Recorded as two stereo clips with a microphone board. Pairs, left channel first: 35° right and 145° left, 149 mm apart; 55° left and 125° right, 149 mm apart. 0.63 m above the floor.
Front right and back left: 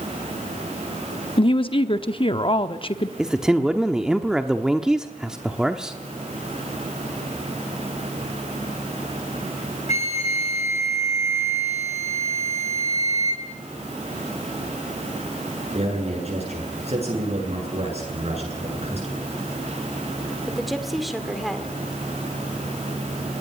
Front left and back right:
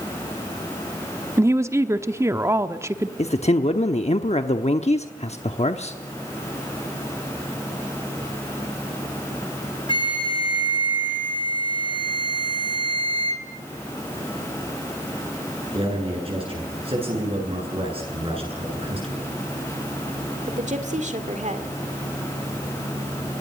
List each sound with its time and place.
1.4 s a woman speaking: 65° right, 0.9 m
3.2 s a man speaking: 60° left, 0.9 m
9.9 s a flute: 5° left, 3 m
15.7 s a man speaking: 175° right, 9.5 m
20.5 s a woman speaking: 125° right, 2 m